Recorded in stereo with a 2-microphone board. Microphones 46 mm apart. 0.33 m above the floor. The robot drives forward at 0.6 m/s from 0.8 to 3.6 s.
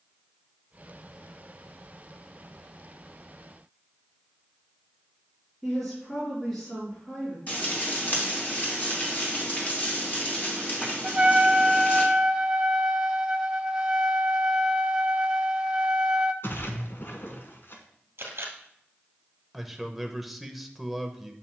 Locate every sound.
5.6 s a woman speaking: 10° left (ahead or behind), 4 m
7.5 s frying: 35° left (ahead or behind), 3 m
11.0 s a trumpet: 20° right (ahead or behind), 0.5 m
16.4 s a splash: 55° left (ahead or behind), 1.1 m
18.2 s a camera shutter: 55° right (ahead or behind), 2 m
19.5 s a man speaking: 5° right (ahead or behind), 0.8 m